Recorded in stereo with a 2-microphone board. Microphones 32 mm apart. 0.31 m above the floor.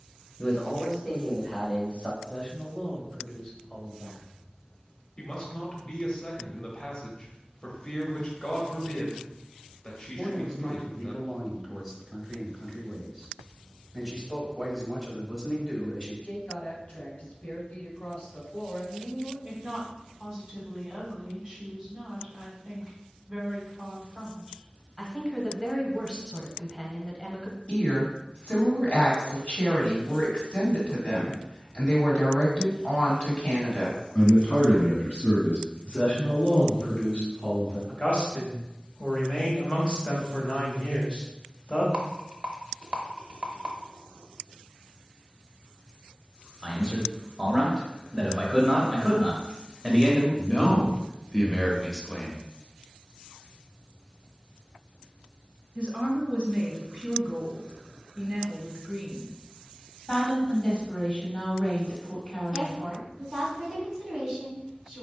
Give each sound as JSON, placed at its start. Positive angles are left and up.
{"t": 0.4, "sound": "a man speaking", "side_deg": 30, "distance_m": 1.3}
{"t": 2.2, "sound": "a man speaking", "side_deg": 15, "distance_m": 1.3}
{"t": 5.2, "sound": "a man speaking", "side_deg": 30, "distance_m": 1.0}
{"t": 10.2, "sound": "a man speaking", "side_deg": -15, "distance_m": 0.9}
{"t": 16.2, "sound": "a woman speaking", "side_deg": 50, "distance_m": 1.8}
{"t": 19.4, "sound": "a woman speaking", "side_deg": -15, "distance_m": 1.6}
{"t": 25.0, "sound": "a woman speaking", "side_deg": 25, "distance_m": 1.3}
{"t": 27.7, "sound": "a woman speaking", "side_deg": 30, "distance_m": 1.7}
{"t": 34.1, "sound": "a man speaking", "side_deg": 45, "distance_m": 2.0}
{"t": 35.9, "sound": "a man speaking", "side_deg": 40, "distance_m": 1.5}
{"t": 37.9, "sound": "a man speaking", "side_deg": 45, "distance_m": 1.3}
{"t": 41.9, "sound": "a rattle", "side_deg": -35, "distance_m": 0.7}
{"t": 46.6, "sound": "a man speaking", "side_deg": -10, "distance_m": 0.9}
{"t": 50.4, "sound": "a man speaking", "side_deg": 20, "distance_m": 0.9}
{"t": 55.8, "sound": "a woman speaking", "side_deg": -35, "distance_m": 1.5}
{"t": 60.1, "sound": "a woman speaking", "side_deg": 35, "distance_m": 1.6}
{"t": 62.5, "sound": "a woman speaking", "side_deg": -10, "distance_m": 2.0}